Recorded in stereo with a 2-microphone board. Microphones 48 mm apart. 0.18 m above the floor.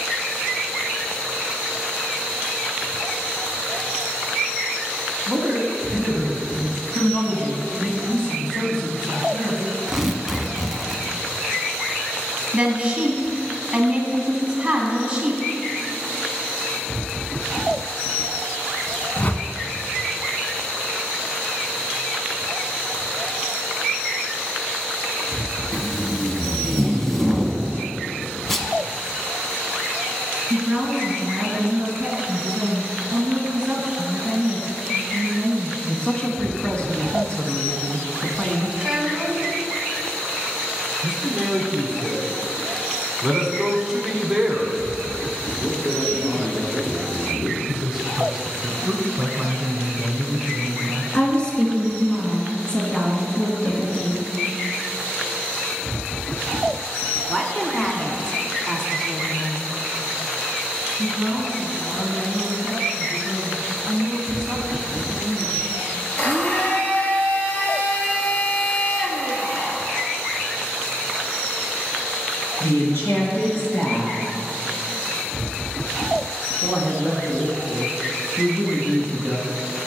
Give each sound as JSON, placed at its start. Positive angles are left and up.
{"t": 5.3, "sound": "a man speaking", "side_deg": 15, "distance_m": 1.5}
{"t": 9.9, "sound": "tearing paper", "side_deg": -10, "distance_m": 0.7}
{"t": 12.5, "sound": "a woman speaking", "side_deg": -20, "distance_m": 1.7}
{"t": 19.2, "sound": "a whoosh", "side_deg": 40, "distance_m": 0.6}
{"t": 25.7, "sound": "tape being pulled", "side_deg": 5, "distance_m": 0.7}
{"t": 30.5, "sound": "a woman speaking", "side_deg": -25, "distance_m": 1.9}
{"t": 35.9, "sound": "a man speaking", "side_deg": 25, "distance_m": 1.1}
{"t": 38.8, "sound": "a child speaking", "side_deg": -25, "distance_m": 1.2}
{"t": 41.0, "sound": "a man speaking", "side_deg": -5, "distance_m": 1.1}
{"t": 45.6, "sound": "a man speaking", "side_deg": 25, "distance_m": 2.5}
{"t": 47.7, "sound": "a man speaking", "side_deg": -15, "distance_m": 1.1}
{"t": 51.1, "sound": "a woman speaking", "side_deg": 20, "distance_m": 2.0}
{"t": 57.3, "sound": "a woman speaking", "side_deg": 20, "distance_m": 1.4}
{"t": 61.0, "sound": "a woman speaking", "side_deg": 10, "distance_m": 1.7}
{"t": 66.2, "sound": "a blender", "side_deg": 35, "distance_m": 1.6}
{"t": 72.6, "sound": "a woman speaking", "side_deg": 65, "distance_m": 2.5}
{"t": 76.6, "sound": "a man speaking", "side_deg": 25, "distance_m": 1.7}